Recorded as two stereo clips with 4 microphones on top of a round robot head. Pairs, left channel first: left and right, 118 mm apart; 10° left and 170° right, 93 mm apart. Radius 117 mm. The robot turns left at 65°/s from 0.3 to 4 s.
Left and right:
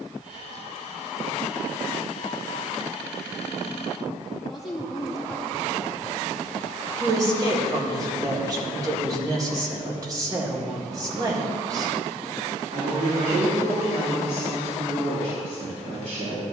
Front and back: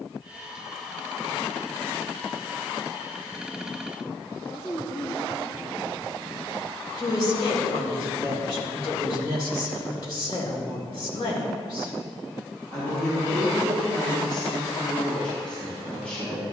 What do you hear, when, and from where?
4.4 s a woman speaking: straight ahead, 4 m
7.0 s a woman speaking: 35° right, 3 m
12.7 s a woman speaking: 65° right, 4 m